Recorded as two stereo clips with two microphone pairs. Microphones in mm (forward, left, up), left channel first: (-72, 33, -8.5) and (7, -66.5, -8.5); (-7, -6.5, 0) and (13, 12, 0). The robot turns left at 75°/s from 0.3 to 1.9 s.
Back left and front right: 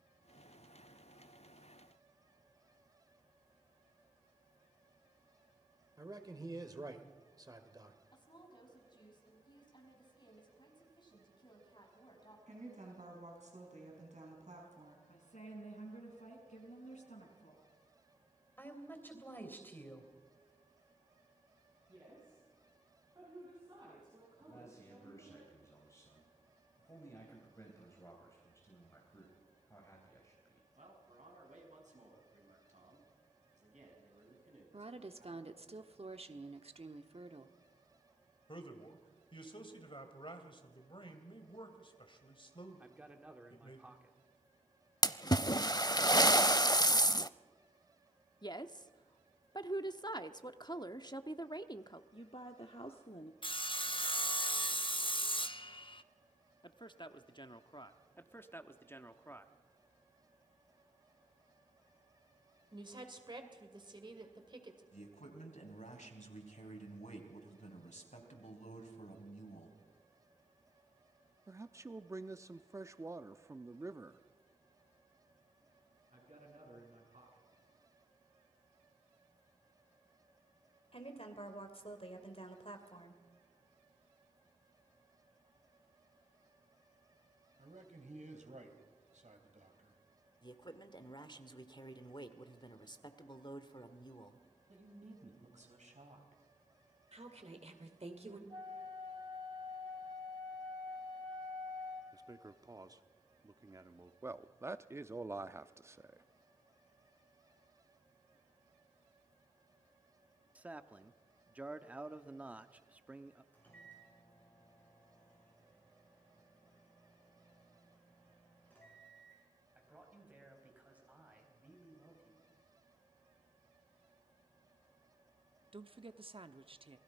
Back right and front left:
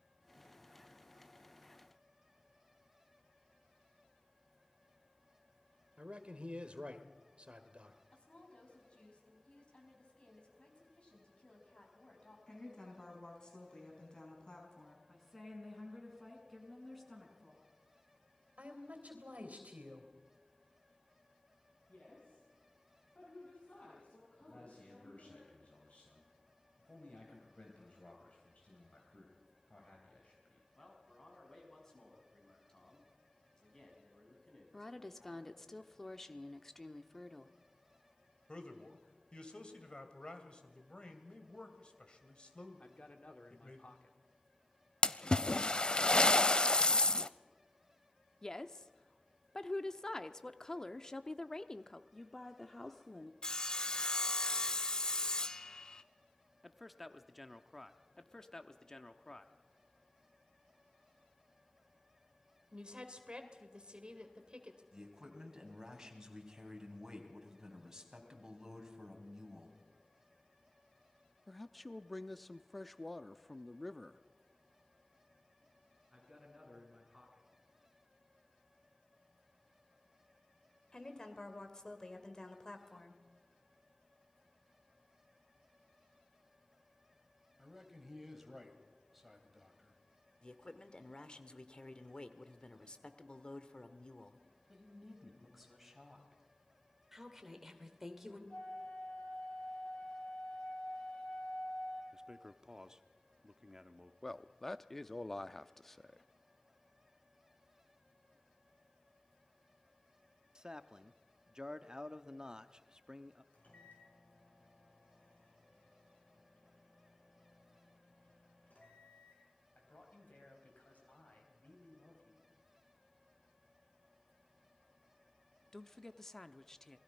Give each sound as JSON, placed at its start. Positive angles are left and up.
{"t": 6.0, "sound": "a man speaking", "azimuth_deg": 5, "distance_m": 1.8}
{"t": 8.1, "sound": "a woman speaking", "azimuth_deg": 180, "distance_m": 5.5}
{"t": 12.5, "sound": "a woman speaking", "azimuth_deg": -75, "distance_m": 5.0}
{"t": 15.1, "sound": "a woman speaking", "azimuth_deg": 145, "distance_m": 5.5}
{"t": 18.6, "sound": "a woman speaking", "azimuth_deg": 55, "distance_m": 3.5}
{"t": 21.9, "sound": "a woman speaking", "azimuth_deg": -105, "distance_m": 6.5}
{"t": 24.4, "sound": "a man speaking", "azimuth_deg": -165, "distance_m": 4.0}
{"t": 30.8, "sound": "a man speaking", "azimuth_deg": -65, "distance_m": 5.5}
{"t": 34.7, "sound": "a woman speaking", "azimuth_deg": -60, "distance_m": 1.2}
{"t": 38.5, "sound": "a man speaking", "azimuth_deg": 175, "distance_m": 2.5}
{"t": 42.8, "sound": "a man speaking", "azimuth_deg": -130, "distance_m": 1.8}
{"t": 45.0, "sound": "a splash", "azimuth_deg": 180, "distance_m": 0.5}
{"t": 48.4, "sound": "a woman speaking", "azimuth_deg": 170, "distance_m": 0.9}
{"t": 52.1, "sound": "a woman speaking", "azimuth_deg": 150, "distance_m": 1.0}
{"t": 53.4, "sound": "sawing", "azimuth_deg": 170, "distance_m": 0.7}
{"t": 56.6, "sound": "a man speaking", "azimuth_deg": 130, "distance_m": 0.9}
{"t": 58.2, "sound": "a man speaking", "azimuth_deg": 180, "distance_m": 1.1}
{"t": 62.7, "sound": "a woman speaking", "azimuth_deg": -5, "distance_m": 2.5}
{"t": 64.9, "sound": "a man speaking", "azimuth_deg": 115, "distance_m": 3.5}
{"t": 71.5, "sound": "a man speaking", "azimuth_deg": -50, "distance_m": 0.6}
{"t": 76.1, "sound": "a man speaking", "azimuth_deg": -40, "distance_m": 7.0}
{"t": 80.9, "sound": "a woman speaking", "azimuth_deg": 165, "distance_m": 2.5}
{"t": 87.6, "sound": "a man speaking", "azimuth_deg": -40, "distance_m": 3.0}
{"t": 90.4, "sound": "a man speaking", "azimuth_deg": 175, "distance_m": 1.5}
{"t": 94.7, "sound": "a woman speaking", "azimuth_deg": -40, "distance_m": 4.0}
{"t": 97.1, "sound": "a woman speaking", "azimuth_deg": -30, "distance_m": 2.5}
{"t": 98.5, "sound": "a flute", "azimuth_deg": -110, "distance_m": 4.0}
{"t": 102.1, "sound": "a man speaking", "azimuth_deg": -10, "distance_m": 1.0}
{"t": 104.2, "sound": "a man speaking", "azimuth_deg": -75, "distance_m": 0.6}
{"t": 110.5, "sound": "a man speaking", "azimuth_deg": 15, "distance_m": 0.8}
{"t": 113.5, "sound": "a microwave", "azimuth_deg": -155, "distance_m": 7.5}
{"t": 119.8, "sound": "a man speaking", "azimuth_deg": -130, "distance_m": 4.5}
{"t": 125.7, "sound": "a woman speaking", "azimuth_deg": -65, "distance_m": 0.8}